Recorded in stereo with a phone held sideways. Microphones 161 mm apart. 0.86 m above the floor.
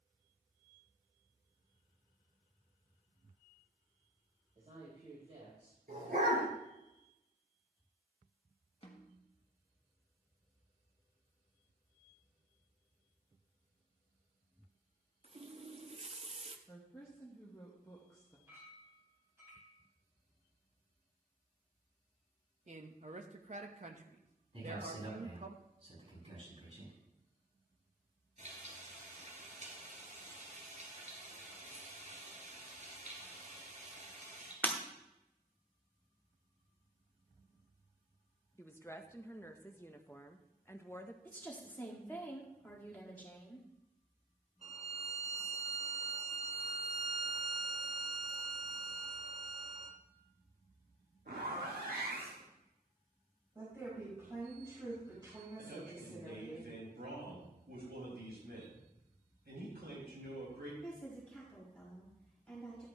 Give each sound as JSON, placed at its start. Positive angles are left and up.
{"t": 4.5, "sound": "a woman speaking", "side_deg": -40, "distance_m": 3.5}
{"t": 5.9, "sound": "a dog barking", "side_deg": -65, "distance_m": 6.0}
{"t": 8.8, "sound": "a snare drum", "side_deg": 35, "distance_m": 1.2}
{"t": 15.2, "sound": "a running tap", "side_deg": -40, "distance_m": 0.6}
{"t": 16.7, "sound": "a woman speaking", "side_deg": 15, "distance_m": 1.3}
{"t": 18.5, "sound": "a clink", "side_deg": -15, "distance_m": 4.0}
{"t": 22.7, "sound": "a man speaking", "side_deg": -45, "distance_m": 0.9}
{"t": 24.5, "sound": "a man speaking", "side_deg": -40, "distance_m": 6.0}
{"t": 28.4, "sound": "frying", "side_deg": -45, "distance_m": 2.0}
{"t": 34.6, "sound": "breaking glass", "side_deg": 10, "distance_m": 1.1}
{"t": 38.6, "sound": "a woman speaking", "side_deg": 15, "distance_m": 0.7}
{"t": 41.2, "sound": "a woman speaking", "side_deg": 10, "distance_m": 1.7}
{"t": 44.6, "sound": "a violin", "side_deg": -45, "distance_m": 0.9}
{"t": 51.3, "sound": "a zipper", "side_deg": -70, "distance_m": 1.6}
{"t": 53.5, "sound": "a woman speaking", "side_deg": -25, "distance_m": 4.0}
{"t": 55.6, "sound": "a man speaking", "side_deg": -85, "distance_m": 5.0}
{"t": 60.8, "sound": "a woman speaking", "side_deg": 5, "distance_m": 4.0}